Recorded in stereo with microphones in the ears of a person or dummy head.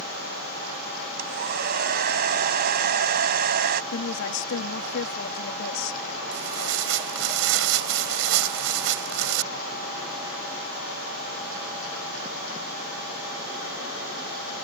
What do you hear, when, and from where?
1.2 s a hair dryer: 55° right (ahead or behind)
3.9 s a woman speaking: 65° left (ahead or behind)
6.3 s tearing paper: 65° right (ahead or behind)